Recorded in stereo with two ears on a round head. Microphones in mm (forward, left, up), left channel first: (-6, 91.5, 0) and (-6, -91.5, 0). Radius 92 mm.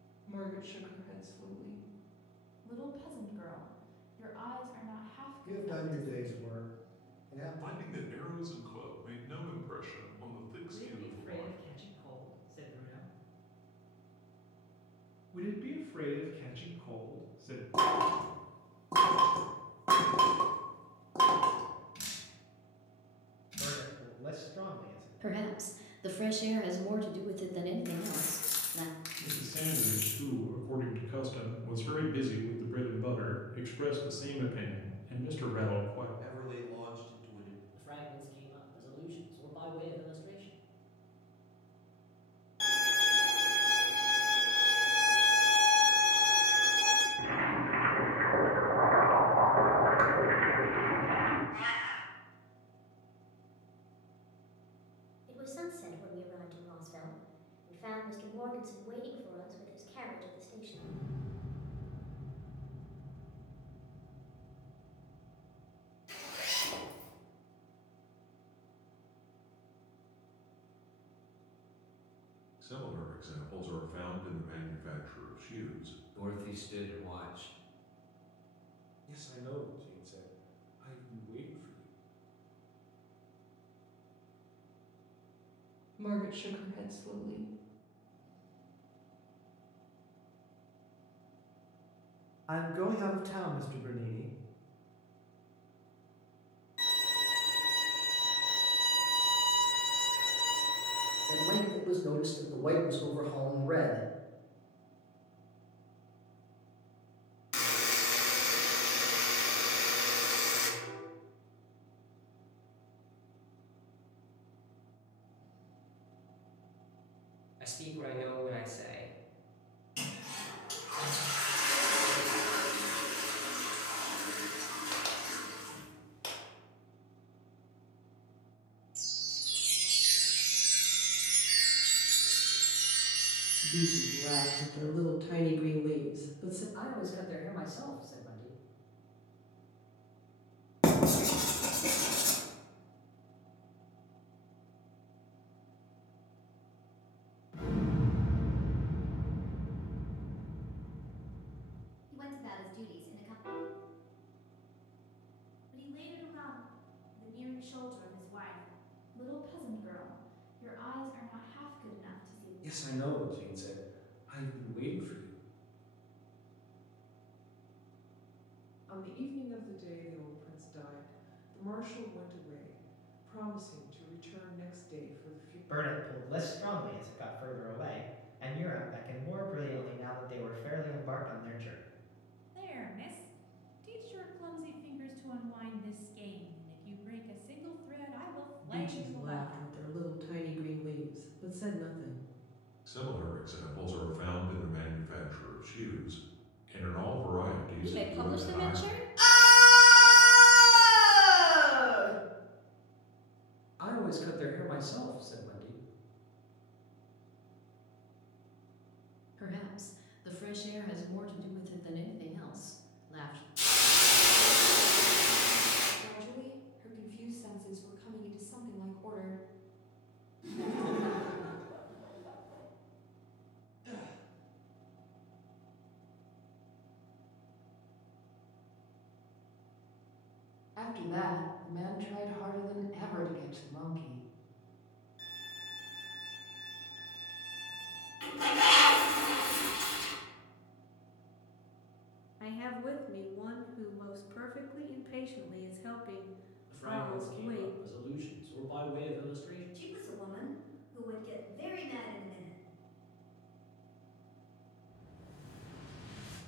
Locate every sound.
0.3 s a woman speaking: 15° left (ahead or behind), 1.2 m
2.6 s a woman speaking: centre (ahead or behind), 1.3 m
5.5 s a man speaking: 50° left (ahead or behind), 1.7 m
7.6 s a man speaking: 5° right (ahead or behind), 1.0 m
10.7 s a man speaking: 80° left, 1.2 m
15.3 s a man speaking: 10° right (ahead or behind), 1.0 m
17.7 s knocking: 10° right (ahead or behind), 0.5 m
21.9 s dripping: 5° right (ahead or behind), 1.3 m
23.6 s a man speaking: 40° right (ahead or behind), 0.6 m
25.2 s a woman speaking: 35° right (ahead or behind), 0.5 m
27.9 s keys jangling: 60° left (ahead or behind), 0.6 m
29.2 s a man speaking: 45° left (ahead or behind), 1.0 m
36.2 s a man speaking: 35° right (ahead or behind), 0.9 m
37.8 s a man speaking: 25° left (ahead or behind), 1.1 m
42.6 s a violin: 30° left (ahead or behind), 1.4 m
47.2 s boiling: 35° right (ahead or behind), 0.8 m
51.5 s a cat meowing: 55° left (ahead or behind), 1.5 m
55.3 s a woman speaking: centre (ahead or behind), 1.0 m
60.7 s an explosion: 25° left (ahead or behind), 0.5 m
66.1 s a zipper: 20° left (ahead or behind), 0.9 m
72.6 s a man speaking: 10° right (ahead or behind), 0.7 m
76.2 s a man speaking: 70° left (ahead or behind), 1.9 m
79.1 s a man speaking: 30° right (ahead or behind), 0.5 m
86.0 s a woman speaking: 25° right (ahead or behind), 0.7 m
92.5 s a man speaking: 20° right (ahead or behind), 0.5 m
96.8 s a violin: 75° left (ahead or behind), 1.6 m
101.3 s a man speaking: 5° left (ahead or behind), 1.1 m
107.5 s a buzzer: 60° left (ahead or behind), 0.6 m
110.8 s a piano: 70° right (ahead or behind), 0.6 m
117.6 s a man speaking: 50° right (ahead or behind), 0.9 m
120.0 s a toilet flushing: 80° left, 1.5 m
124.9 s a crack: 25° left (ahead or behind), 1.0 m
128.9 s a chime: 40° right (ahead or behind), 0.6 m
133.6 s a woman speaking: 55° left (ahead or behind), 1.5 m
136.7 s a man speaking: 80° left, 1.7 m
140.8 s writing: 20° left (ahead or behind), 0.6 m
147.5 s an explosion: 65° left (ahead or behind), 1.5 m
152.1 s a woman speaking: 20° left (ahead or behind), 1.2 m
153.4 s a piano: 15° right (ahead or behind), 1.0 m
155.7 s a woman speaking: 60° left (ahead or behind), 1.4 m
159.2 s a woman speaking: 40° left (ahead or behind), 2.0 m
162.6 s a man speaking: 50° left (ahead or behind), 1.1 m
168.9 s a woman speaking: 65° left (ahead or behind), 1.7 m
175.7 s a man speaking: 35° left (ahead or behind), 1.2 m
182.6 s a woman speaking: 40° right (ahead or behind), 0.6 m
188.6 s a woman speaking: 5° right (ahead or behind), 0.9 m
192.9 s a man speaking: 20° left (ahead or behind), 1.0 m
197.8 s a woman speaking: 30° right (ahead or behind), 0.5 m
199.2 s a scream: 25° left (ahead or behind), 0.9 m
203.8 s a man speaking: 50° left (ahead or behind), 0.9 m
209.4 s a woman speaking: 65° left (ahead or behind), 0.8 m
213.6 s a hiss: 65° left (ahead or behind), 1.2 m
216.0 s a woman speaking: 55° left (ahead or behind), 1.6 m
220.4 s laughter: 5° right (ahead or behind), 1.1 m
223.8 s a gasp: 20° right (ahead or behind), 0.9 m
230.8 s a woman speaking: 20° left (ahead or behind), 1.0 m
235.2 s a violin: 80° left, 1.0 m
238.2 s a bird: 75° left (ahead or behind), 1.5 m
242.4 s a woman speaking: 55° left (ahead or behind), 0.6 m
246.7 s a man speaking: 60° left (ahead or behind), 1.8 m
249.7 s a woman speaking: 50° left (ahead or behind), 2.0 m
254.9 s an explosion: 55° left (ahead or behind), 1.0 m